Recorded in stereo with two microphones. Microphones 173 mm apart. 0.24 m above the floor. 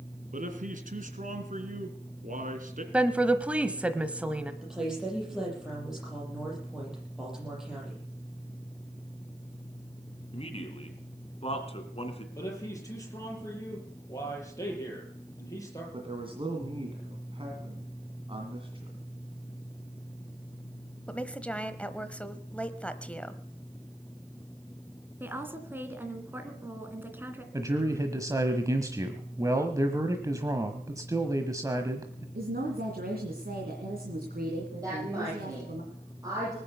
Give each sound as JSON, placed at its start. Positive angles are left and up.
{"t": 0.3, "sound": "a man speaking", "side_deg": -50, "distance_m": 2.5}
{"t": 2.9, "sound": "a woman speaking", "side_deg": -5, "distance_m": 1.1}
{"t": 4.6, "sound": "a woman speaking", "side_deg": -5, "distance_m": 8.5}
{"t": 10.3, "sound": "a man speaking", "side_deg": 35, "distance_m": 2.5}
{"t": 12.3, "sound": "a man speaking", "side_deg": 20, "distance_m": 7.0}
{"t": 15.9, "sound": "a man speaking", "side_deg": -30, "distance_m": 2.5}
{"t": 21.1, "sound": "a woman speaking", "side_deg": 5, "distance_m": 0.9}
{"t": 25.2, "sound": "a woman speaking", "side_deg": -10, "distance_m": 2.5}
{"t": 27.5, "sound": "a man speaking", "side_deg": -20, "distance_m": 1.2}
{"t": 32.4, "sound": "a woman speaking", "side_deg": -65, "distance_m": 2.5}
{"t": 34.8, "sound": "a woman speaking", "side_deg": -20, "distance_m": 8.0}